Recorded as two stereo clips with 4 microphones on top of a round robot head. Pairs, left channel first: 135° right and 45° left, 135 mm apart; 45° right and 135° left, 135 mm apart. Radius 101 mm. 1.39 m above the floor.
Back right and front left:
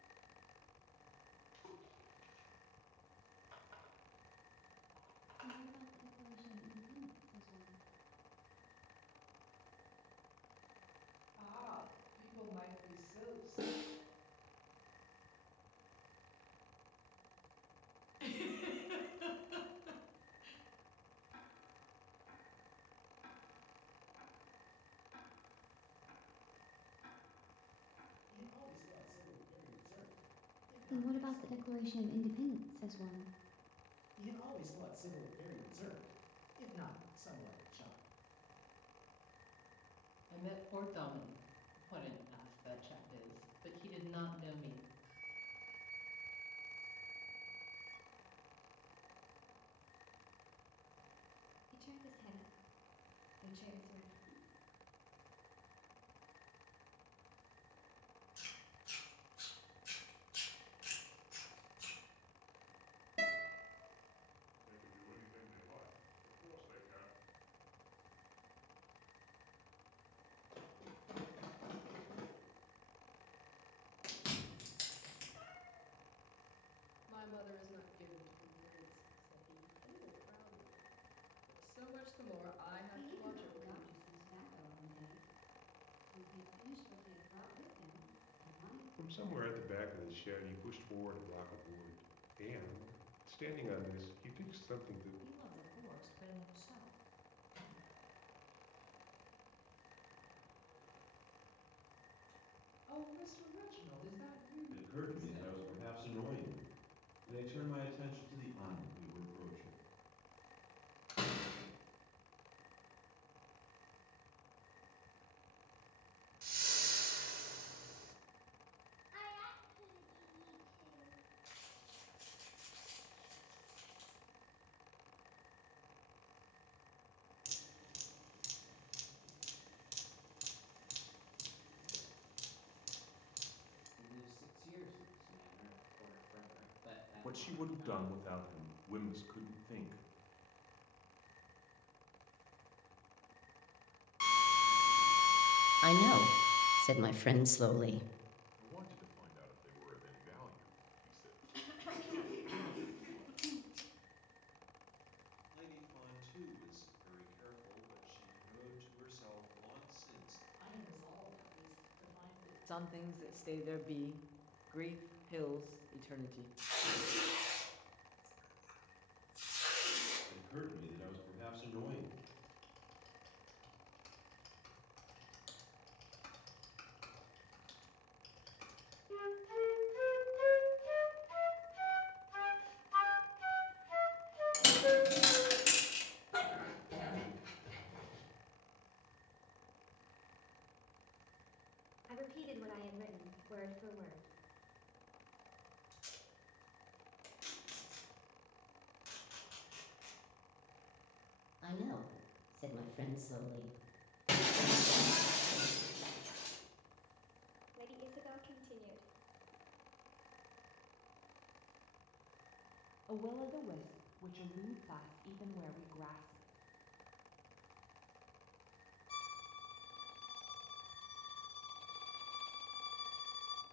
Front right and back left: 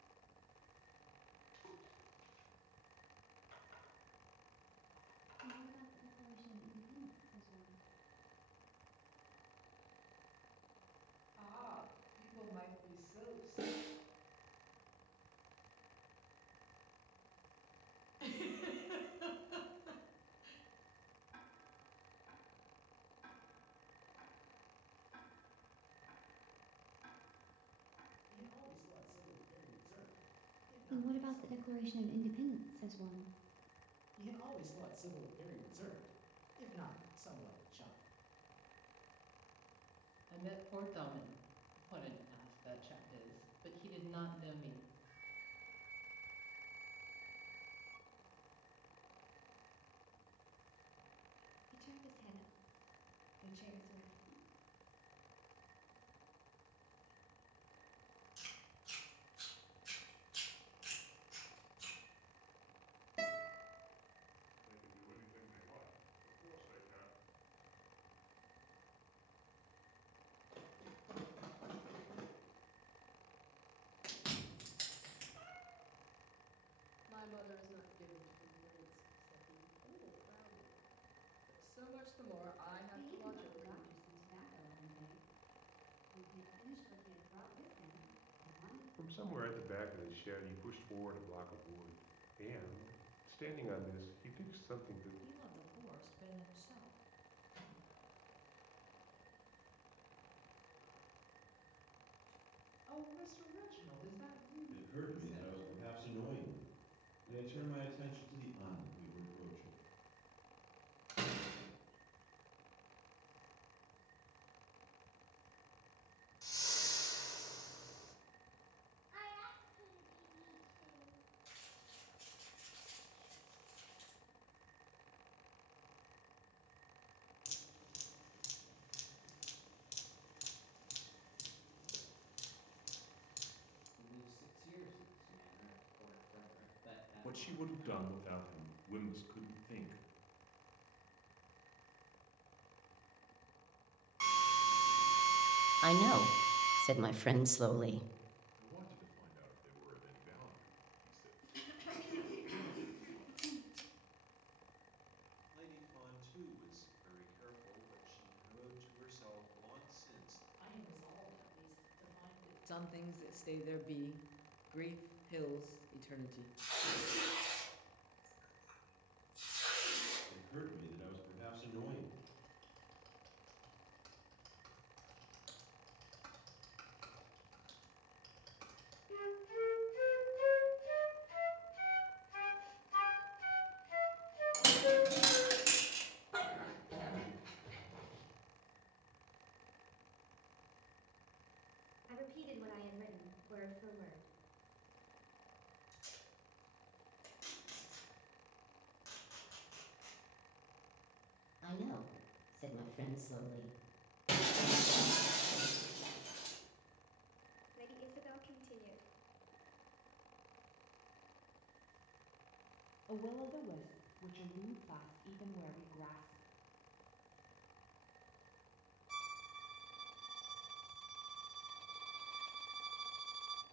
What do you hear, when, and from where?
1.5 s a splash: 90° right, 1.9 m
3.5 s a running tap: 30° right, 1.2 m
5.4 s a woman speaking: 170° left, 1.5 m
11.4 s a woman speaking: 135° right, 3.5 m
13.6 s a snare drum: 95° left, 1.2 m
18.2 s a giggle: 110° right, 1.7 m
21.3 s ticking: 120° right, 4 m
28.3 s a man speaking: 135° right, 4 m
30.9 s a woman speaking: 165° left, 0.6 m
34.2 s a man speaking: 140° right, 2.5 m
40.3 s a woman speaking: 170° right, 2 m
45.0 s a flute: 60° left, 0.5 m
51.7 s a woman speaking: 85° right, 1.6 m
54.3 s a whoosh: 100° right, 1.5 m
58.4 s chewing: 135° right, 2.5 m
63.2 s a guitar: 50° left, 1.1 m
64.7 s a man speaking: 100° right, 3 m
70.5 s running footsteps: 155° left, 1.6 m; by 72.3 s 135° right, 2.5 m
74.0 s chewing: 130° right, 2.5 m
75.3 s a cat meowing: 140° right, 2 m
77.1 s a woman speaking: 160° right, 1.6 m
82.9 s a woman speaking: 160° right, 4.5 m
89.0 s a man speaking: 120° right, 1.2 m
95.2 s a woman speaking: 175° left, 1.9 m
97.5 s a microwave: 105° right, 4 m
102.9 s a woman speaking: 125° right, 3.5 m
104.7 s a man speaking: 80° right, 3 m
111.1 s a door slam: 175° left, 1.1 m
116.4 s a whoosh: 25° left, 0.6 m
119.1 s a child speaking: 150° right, 0.9 m
121.5 s crumpling: 90° right, 3.5 m
127.5 s dripping: straight ahead, 0.7 m
134.0 s a man speaking: 75° right, 1.3 m
137.2 s a man speaking: 70° right, 0.9 m
144.2 s a drill: 155° right, 3 m
145.8 s a woman speaking: 140° right, 0.5 m
148.6 s a man speaking: 140° left, 0.9 m
151.4 s throat clearing: 55° right, 1.1 m
153.4 s a camera shutter: 135° right, 0.9 m
155.5 s a man speaking: 160° right, 2.0 m
160.5 s a woman speaking: 95° right, 4.5 m
162.7 s a man speaking: 55° right, 0.6 m
166.6 s tearing paper: 100° right, 1.7 m
170.3 s a man speaking: 80° right, 3 m
172.1 s typing on a keyboard: 170° right, 1.0 m
179.1 s a flute: 55° right, 0.8 m
184.5 s a dropped coin: 160° right, 1.1 m
186.3 s a dog barking: 130° right, 2 m
192.1 s a woman speaking: 135° left, 0.9 m
195.9 s tape being pulled: 115° right, 1.8 m
201.6 s a woman speaking: 80° right, 0.9 m
204.3 s breaking glass: 85° right, 1.6 m
207.8 s a woman speaking: 10° right, 0.7 m
213.1 s a woman speaking: 80° right, 0.7 m
219.1 s a violin: 140° right, 0.5 m